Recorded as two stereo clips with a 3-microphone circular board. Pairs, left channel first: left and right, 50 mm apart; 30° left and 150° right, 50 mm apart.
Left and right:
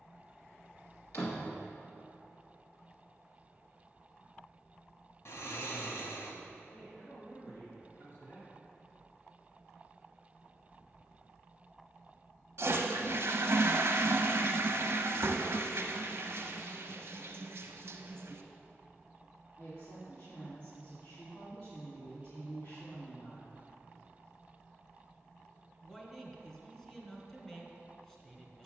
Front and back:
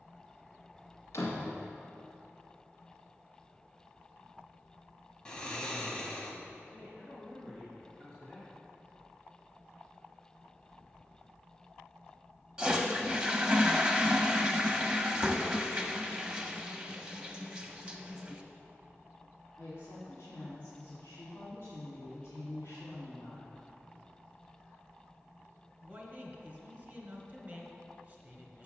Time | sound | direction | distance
1.1 | a door slam | 55° left | 2.0 m
5.2 | snoring | 100° left | 1.1 m
6.7 | a man speaking | 95° left | 2 m
12.6 | a toilet flushing | 80° right | 0.8 m
19.6 | a woman speaking | 50° left | 3 m
25.8 | a man speaking | 165° left | 1.8 m